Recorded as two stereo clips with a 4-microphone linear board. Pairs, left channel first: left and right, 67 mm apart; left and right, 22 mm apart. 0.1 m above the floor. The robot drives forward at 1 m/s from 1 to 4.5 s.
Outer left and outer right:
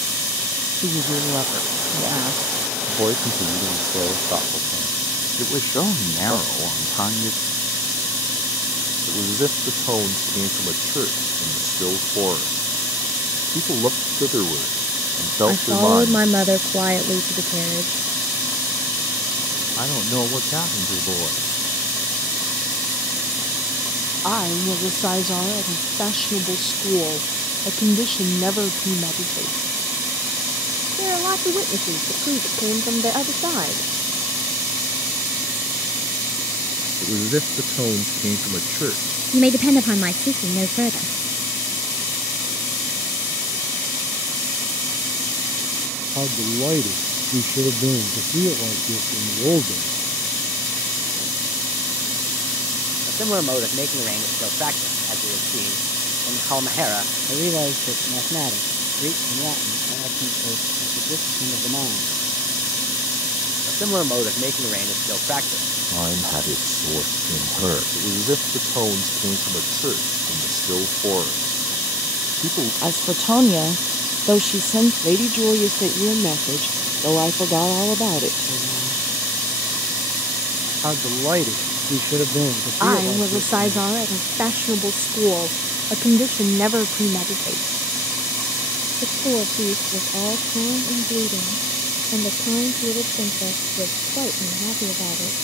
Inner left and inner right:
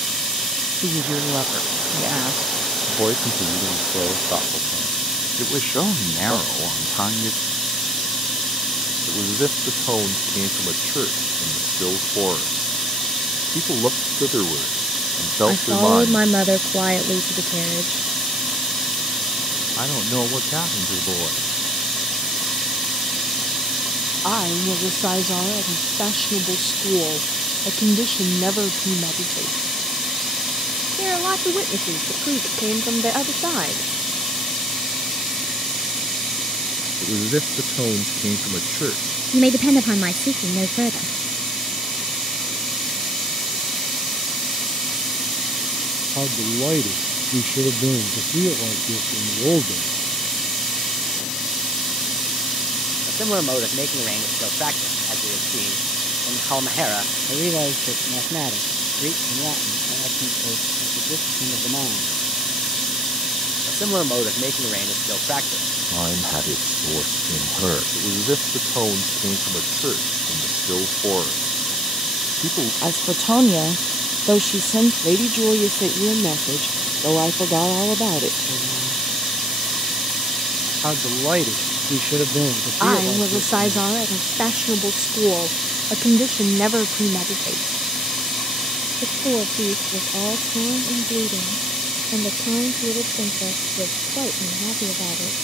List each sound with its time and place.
0.8 s a woman speaking: 70° right (ahead or behind); by 2.5 s 60° right (ahead or behind)
2.9 s a man speaking: 65° right (ahead or behind); by 6.4 s 50° right (ahead or behind)
5.4 s a man speaking: 60° left (ahead or behind)
9.1 s a man speaking: 60° right (ahead or behind)
15.5 s a woman speaking: 35° right (ahead or behind)
19.8 s a man speaking: 55° left (ahead or behind)
24.2 s a woman speaking: 5° left (ahead or behind)
31.0 s a woman speaking: 75° right (ahead or behind)
37.0 s a man speaking: 20° right (ahead or behind)
39.3 s a woman speaking: 10° right (ahead or behind)
46.1 s a man speaking: 45° right (ahead or behind)
53.1 s a man speaking: 35° right (ahead or behind)
57.3 s a man speaking: 45° right (ahead or behind)
63.7 s a man speaking: 15° right (ahead or behind)
65.9 s a man speaking: 55° right (ahead or behind)
68.0 s a man speaking: 70° right (ahead or behind)
72.8 s a woman speaking: 5° right (ahead or behind)
75.0 s a woman speaking: 15° left (ahead or behind)
80.8 s a man speaking: 45° right (ahead or behind)
82.8 s a woman speaking: 30° right (ahead or behind)
89.0 s a woman speaking: 45° left (ahead or behind)